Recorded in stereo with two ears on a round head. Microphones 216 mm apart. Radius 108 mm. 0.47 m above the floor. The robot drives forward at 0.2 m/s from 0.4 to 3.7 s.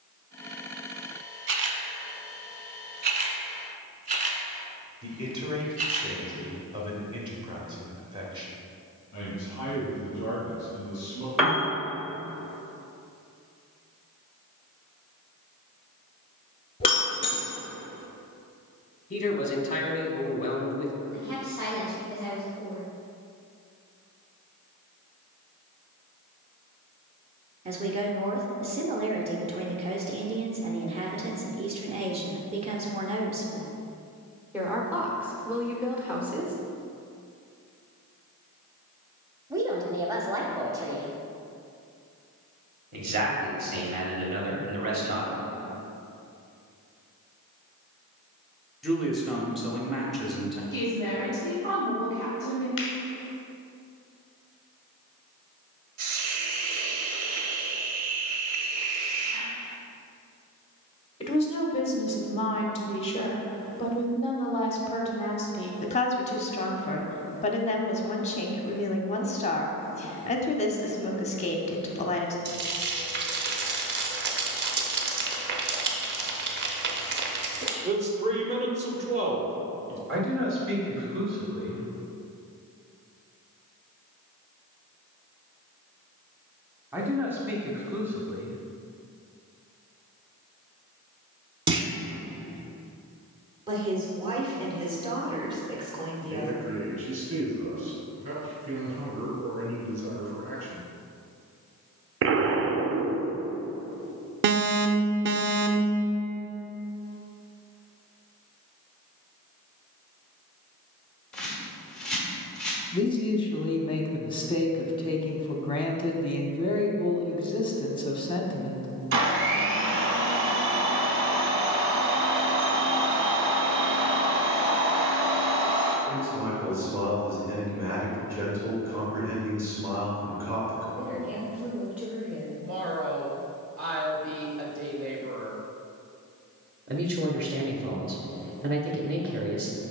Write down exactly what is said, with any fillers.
The iterative chanting of an enterprising affection. I am tired of the darkness and the smoke. Peter was entirely overwhelmed with I grief. kept silence because I was bored. As we go north, the similarity between the coast Indians and the inhabitants of eastern Asia becomes more noticeable. Here are blocks. Will you build houses? We don't any of us like poetry. Exactly the same added another in the restaurant. Julius found him selling matches in town. He's there to be honorable, Captain. And it was no business of mine, to be sure, but with none the less pertinacity. The clouds were too strong for it, but in them was one chink revealing one star, and through this the smoke escaped into the light of It's three minutes of twelve. I do not speak exclusively. I do not speak exclusively. But his wife and his daughters, exclaimed the In other. Agreed. She stays with us, perhaps feeling hunger or a new desire for action. These usually make the mistake of taking for granted the invariable existence of sentiment. Prince Michael's smile was an enigmatic, gentle, comprehending smile and caught the. The bitter hand flew over to her hip. Tomorrow, I'll be a day laborer. A mutual understanding phones, and I think it may carry us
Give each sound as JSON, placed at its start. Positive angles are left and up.
{"t": 1.5, "sound": "a camera shutter", "side_deg": -55, "distance_m": 0.8}
{"t": 5.0, "sound": "a man speaking", "side_deg": -20, "distance_m": 1.5}
{"t": 9.1, "sound": "a man speaking", "side_deg": 50, "distance_m": 2.0}
{"t": 11.4, "sound": "a piano", "side_deg": 0, "distance_m": 1.8}
{"t": 16.8, "sound": "breaking glass", "side_deg": 25, "distance_m": 1.0}
{"t": 19.1, "sound": "a man speaking", "side_deg": 30, "distance_m": 1.0}
{"t": 21.1, "sound": "a woman speaking", "side_deg": 15, "distance_m": 1.6}
{"t": 27.6, "sound": "a woman speaking", "side_deg": -25, "distance_m": 0.8}
{"t": 34.5, "sound": "a woman speaking", "side_deg": -5, "distance_m": 1.1}
{"t": 39.5, "sound": "a woman speaking", "side_deg": -15, "distance_m": 0.7}
{"t": 42.9, "sound": "a man speaking", "side_deg": -40, "distance_m": 1.9}
{"t": 48.8, "sound": "a man speaking", "side_deg": 0, "distance_m": 1.1}
{"t": 50.7, "sound": "a woman speaking", "side_deg": 15, "distance_m": 2.0}
{"t": 52.8, "sound": "a finger snap", "side_deg": 55, "distance_m": 1.8}
{"t": 56.0, "sound": "a hiss", "side_deg": -70, "distance_m": 0.9}
{"t": 61.2, "sound": "a woman speaking", "side_deg": 25, "distance_m": 1.1}
{"t": 65.8, "sound": "a woman speaking", "side_deg": 30, "distance_m": 0.7}
{"t": 72.5, "sound": "frying", "side_deg": -45, "distance_m": 0.8}
{"t": 77.8, "sound": "a man speaking", "side_deg": -30, "distance_m": 0.9}
{"t": 80.1, "sound": "a man speaking", "side_deg": -55, "distance_m": 2.0}
{"t": 86.9, "sound": "a man speaking", "side_deg": -10, "distance_m": 0.8}
{"t": 91.7, "sound": "a clunk", "side_deg": -20, "distance_m": 0.6}
{"t": 93.7, "sound": "a woman speaking", "side_deg": -20, "distance_m": 1.5}
{"t": 96.3, "sound": "a man speaking", "side_deg": -55, "distance_m": 2.0}
{"t": 102.2, "sound": "an explosion", "side_deg": -55, "distance_m": 0.5}
{"t": 104.4, "sound": "an alarm", "side_deg": -45, "distance_m": 0.5}
{"t": 111.3, "sound": "a bird", "side_deg": 5, "distance_m": 1.3}
{"t": 112.9, "sound": "a man speaking", "side_deg": 20, "distance_m": 0.7}
{"t": 119.1, "sound": "a blender", "side_deg": -60, "distance_m": 1.4}
{"t": 126.1, "sound": "a man speaking", "side_deg": -10, "distance_m": 2.0}
{"t": 131.0, "sound": "a woman speaking", "side_deg": -5, "distance_m": 1.1}
{"t": 132.6, "sound": "a woman speaking", "side_deg": -55, "distance_m": 1.7}
{"t": 136.9, "sound": "a man speaking", "side_deg": -40, "distance_m": 0.9}